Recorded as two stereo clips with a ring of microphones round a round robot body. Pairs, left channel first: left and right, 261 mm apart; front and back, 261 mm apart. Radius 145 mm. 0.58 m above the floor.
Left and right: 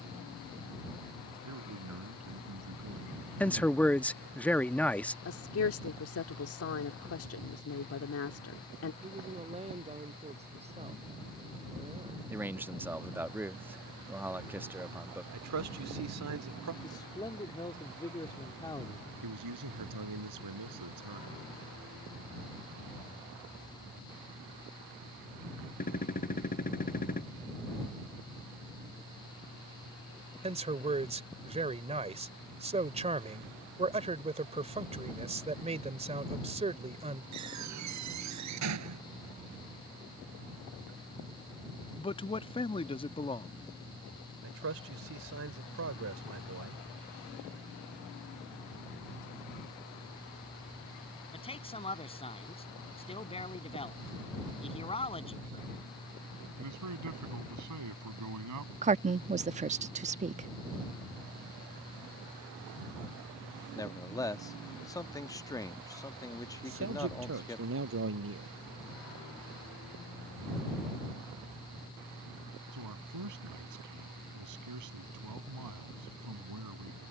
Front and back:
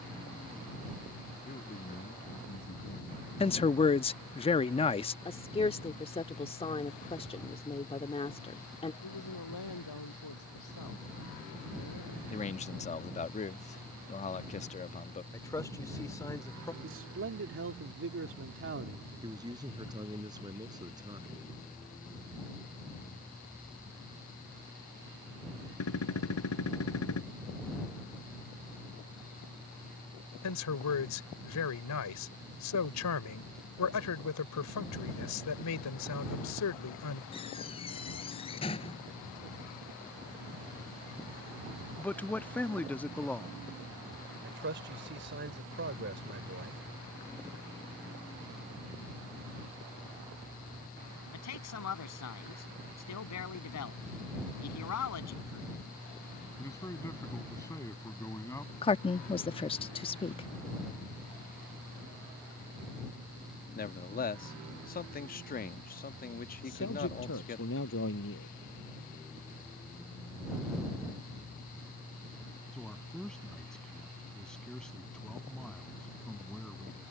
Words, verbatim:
Hence her words, very nice. A scarcely perceptible sign of question was made by the master, and moving the land down towards the south. They ranged themselves about Ruth. Norhala kissed her upon both. I trust you see signs of pro- the splendid health and vigorous mentality. He was using her tongue in this way most of the time. Hence her words, very nice, so charming, were uttered with a perfunctoriness that made them sound absurdly un... But to what family does it belong? I trust you see signs of progress, my boy. But take some other signs, still barely developed. Meteorology, for It is very difficult to say if we're going up. Carton was the first to speak. Nevertheless, something strange, something which he could not altogether... were now drawing near. So our first night's camp was scarcely twelve miles from where we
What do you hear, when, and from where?
1.4 s a man speaking: 65° right; by 4.4 s 50° right
3.4 s a man speaking: 15° left
5.2 s a woman speaking: 65° left
9.0 s a woman speaking: 25° right
12.3 s a man speaking: 15° right
15.3 s a man speaking: 80° right
16.8 s a man speaking: 160° left
19.2 s a man speaking: 105° right
25.8 s a gunshot: 30° left
30.4 s a man speaking: 25° right
37.3 s a door slam: 75° right
42.0 s a man speaking: 75° left
44.4 s a man speaking: 130° right
51.3 s a man speaking: 20° left
56.6 s a man speaking: 80° right
58.8 s a woman speaking: 50° right
63.8 s a man speaking: 20° left
66.6 s a man speaking: 50° right
72.7 s a man speaking: 90° right